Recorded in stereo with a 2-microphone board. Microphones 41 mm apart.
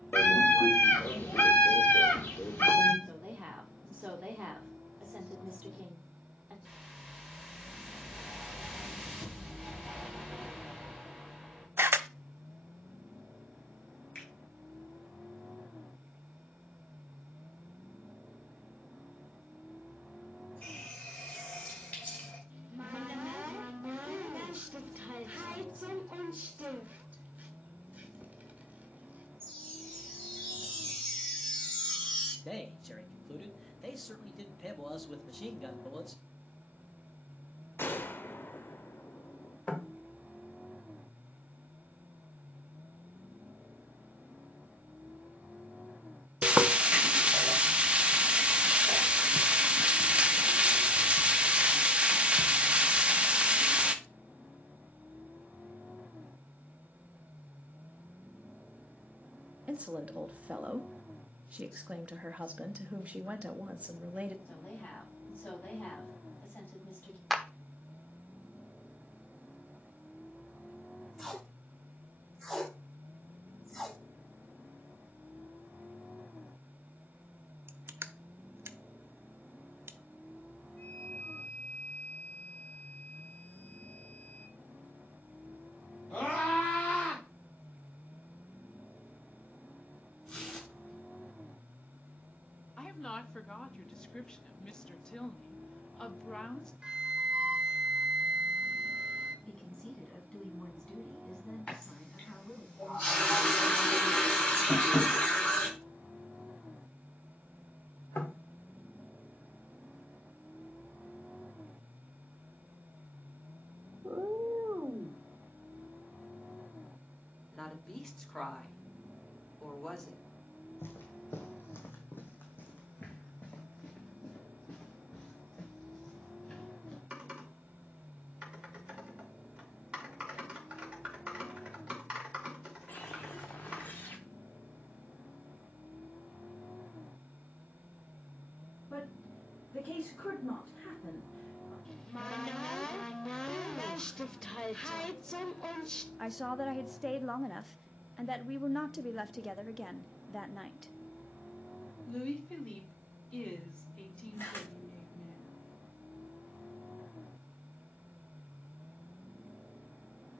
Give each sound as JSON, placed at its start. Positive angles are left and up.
{"t": 0.1, "sound": "a scream", "side_deg": 55, "distance_m": 1.8}
{"t": 3.0, "sound": "a woman speaking", "side_deg": -35, "distance_m": 2.0}
{"t": 6.7, "sound": "a whoosh", "side_deg": 0, "distance_m": 2.5}
{"t": 11.8, "sound": "a camera shutter", "side_deg": -80, "distance_m": 0.6}
{"t": 14.2, "sound": "a finger snap", "side_deg": 30, "distance_m": 4.0}
{"t": 20.6, "sound": "a running tap", "side_deg": 40, "distance_m": 2.0}
{"t": 22.5, "sound": "a cupboard door", "side_deg": -40, "distance_m": 1.2}
{"t": 29.4, "sound": "a chime", "side_deg": 25, "distance_m": 3.0}
{"t": 32.5, "sound": "a man speaking", "side_deg": 0, "distance_m": 1.1}
{"t": 37.8, "sound": "a gunshot", "side_deg": 60, "distance_m": 0.5}
{"t": 39.7, "sound": "knocking", "side_deg": 25, "distance_m": 1.6}
{"t": 46.4, "sound": "frying", "side_deg": -30, "distance_m": 0.6}
{"t": 59.7, "sound": "a woman speaking", "side_deg": -35, "distance_m": 0.9}
{"t": 64.5, "sound": "a woman speaking", "side_deg": 45, "distance_m": 5.5}
{"t": 67.3, "sound": "a clap", "side_deg": 5, "distance_m": 1.0}
{"t": 71.2, "sound": "tape being pulled", "side_deg": 5, "distance_m": 3.0}
{"t": 77.7, "sound": "crushing", "side_deg": -80, "distance_m": 0.6}
{"t": 80.8, "sound": "a flute", "side_deg": 45, "distance_m": 2.0}
{"t": 86.1, "sound": "a scream", "side_deg": 45, "distance_m": 5.5}
{"t": 90.3, "sound": "tearing paper", "side_deg": 20, "distance_m": 5.0}
{"t": 92.8, "sound": "a woman speaking", "side_deg": 20, "distance_m": 0.8}
{"t": 96.8, "sound": "a flute", "side_deg": -20, "distance_m": 1.2}
{"t": 99.5, "sound": "a woman speaking", "side_deg": 20, "distance_m": 5.5}
{"t": 101.7, "sound": "a running tap", "side_deg": 25, "distance_m": 4.0}
{"t": 104.7, "sound": "tapping", "side_deg": 20, "distance_m": 3.5}
{"t": 108.2, "sound": "knocking", "side_deg": 50, "distance_m": 1.9}
{"t": 114.0, "sound": "a cat meowing", "side_deg": -75, "distance_m": 1.0}
{"t": 117.5, "sound": "a woman speaking", "side_deg": 15, "distance_m": 1.7}
{"t": 120.8, "sound": "footsteps", "side_deg": 60, "distance_m": 1.5}
{"t": 127.1, "sound": "typing on a keyboard", "side_deg": -25, "distance_m": 2.5}
{"t": 132.9, "sound": "a whoosh", "side_deg": 45, "distance_m": 1.4}
{"t": 138.9, "sound": "a woman speaking", "side_deg": 35, "distance_m": 6.5}
{"t": 141.8, "sound": "a cupboard door", "side_deg": 20, "distance_m": 0.6}
{"t": 146.2, "sound": "a woman speaking", "side_deg": -5, "distance_m": 0.6}
{"t": 152.1, "sound": "a woman speaking", "side_deg": 30, "distance_m": 2.0}
{"t": 154.4, "sound": "a camera shutter", "side_deg": 60, "distance_m": 2.5}